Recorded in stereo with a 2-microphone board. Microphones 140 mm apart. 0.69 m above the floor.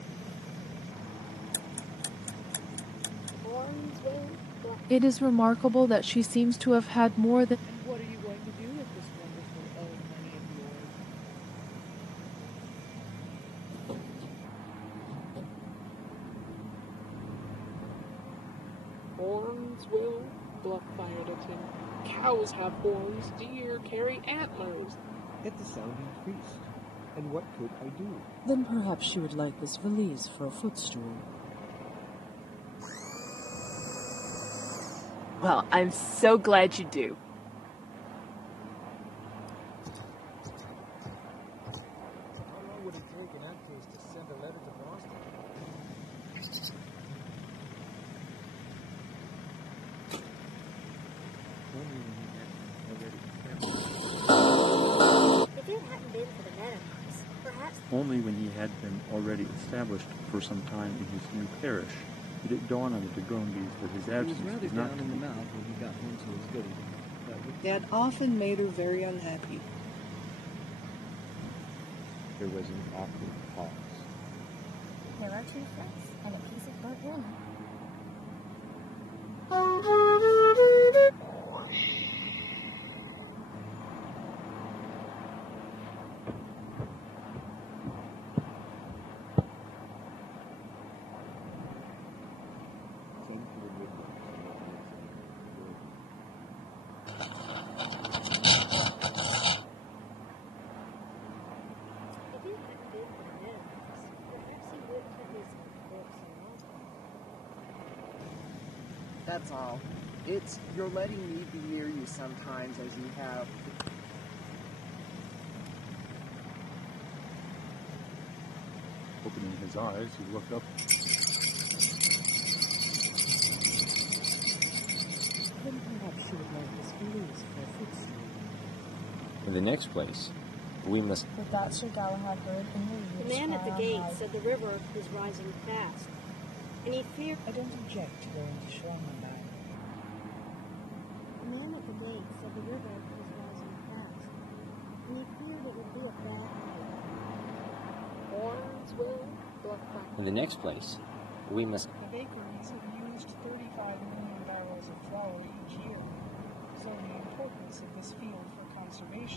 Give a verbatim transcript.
It is remarkable that she seems to have had more than... And what are you going to do with this wonderful old money of yours? Horns, Will? Bluff fired at him. Cows have horns, deer carry antlers. Yet the sound increased, and what could I do? Then perhaps she would like this valise for a footstool. Well, I'm so glad you do. How long would it take in that case to send a letter to Boston? If it hadn't been for the Meadowlarks, perhaps... Only when he had been already established for some time in his new parish did it dawn on the de Gronbys that his absence was, was not down in the mouth when he got into his goody. That often made her very unhappy. There was an awkward pause. There are two friends and a piece of burnt wood. That's all. It's you're letting me be near you sometimes as you have. Opening his eyes, he looked up. Then perhaps she would like this valise for a footstool. In the next place, we must... With that Sir Galahad heard in the The man at the gate said the river is rising fast. And he feared... I don't object to going to Schlangenbad. The man at the gate said the river was rising fast. And he feared it would be a bad night. Horns, Will? In the next place, we must... The bakeries have used thirty-five million barrels of flour each year. So the importance of this field for conservation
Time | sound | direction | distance
1.5 | ticking | 20° left (ahead or behind) | ?
3.4 | a woman speaking | 55° left (ahead or behind) | ?
4.9 | a woman speaking | centre (ahead or behind) | ?
7.7 | a woman speaking | 10° right (ahead or behind) | ?
13.7 | a drawer | 45° right (ahead or behind) | ?
19.2 | a woman speaking | 50° right (ahead or behind) | ?
25.4 | a man speaking | 10° right (ahead or behind) | ?
28.4 | a woman speaking | 35° left (ahead or behind) | ?
32.8 | a blender | 25° left (ahead or behind) | ?
35.4 | a woman speaking | 5° right (ahead or behind) | ?
39.9 | footsteps | 30° right (ahead or behind) | ?
42.5 | a man speaking | 30° right (ahead or behind) | ?
46.4 | a bird | 20° left (ahead or behind) | ?
50.1 | a gunshot | 50° right (ahead or behind) | ?
51.7 | a man speaking | 5° left (ahead or behind) | ?
53.6 | a chime | 40° left (ahead or behind) | ?
55.6 | a woman speaking | 15° right (ahead or behind) | ?
57.9 | a man speaking | 5° right (ahead or behind) | ?
64.2 | a man speaking | centre (ahead or behind) | ?
67.6 | a woman speaking | 55° left (ahead or behind) | ?
72.4 | a man speaking | 5° left (ahead or behind) | ?
75.2 | a woman speaking | 30° right (ahead or behind) | ?
79.5 | a flute | 30° left (ahead or behind) | ?
81.2 | a whoosh | 25° left (ahead or behind) | ?
86.3 | footsteps | 15° right (ahead or behind) | ?
93.2 | a man speaking | 45° right (ahead or behind) | ?
97.1 | tearing paper | 40° left (ahead or behind) | ?
102.3 | a woman speaking | 70° right (ahead or behind) | ?
109.3 | a woman speaking | 20° left (ahead or behind) | ?
113.8 | snoring | 10° left (ahead or behind) | ?
119.2 | a man speaking | 30° left (ahead or behind) | ?
120.8 | a rattle | 45° left (ahead or behind) | ?
125.6 | a woman speaking | 20° left (ahead or behind) | ?
129.5 | a man speaking | 35° left (ahead or behind) | ?
131.4 | a woman speaking | 35° left (ahead or behind) | ?
133.2 | a woman speaking | 55° right (ahead or behind) | ?
137.5 | a woman speaking | 75° right (ahead or behind) | ?
141.4 | a woman speaking | 30° left (ahead or behind) | ?
148.3 | a woman speaking | 30° left (ahead or behind) | ?
150.2 | a man speaking | 35° right (ahead or behind) | ?
152.0 | a woman speaking | 55° right (ahead or behind) | ?